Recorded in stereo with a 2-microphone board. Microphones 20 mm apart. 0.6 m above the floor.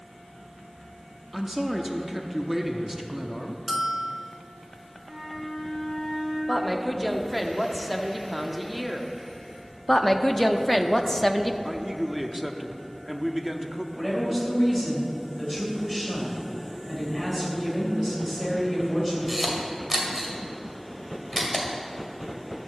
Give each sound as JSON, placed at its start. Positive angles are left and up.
{"t": 1.3, "sound": "a man speaking", "side_deg": -5, "distance_m": 0.8}
{"t": 3.7, "sound": "a bell", "side_deg": -10, "distance_m": 0.6}
{"t": 5.0, "sound": "a flute", "side_deg": -20, "distance_m": 4.0}
{"t": 6.5, "sound": "a woman speaking", "side_deg": -5, "distance_m": 0.9}
{"t": 9.9, "sound": "a woman speaking", "side_deg": 25, "distance_m": 0.6}
{"t": 11.7, "sound": "a man speaking", "side_deg": -20, "distance_m": 0.8}
{"t": 13.9, "sound": "a woman speaking", "side_deg": -5, "distance_m": 2.5}
{"t": 19.3, "sound": "a camera shutter", "side_deg": -5, "distance_m": 1.9}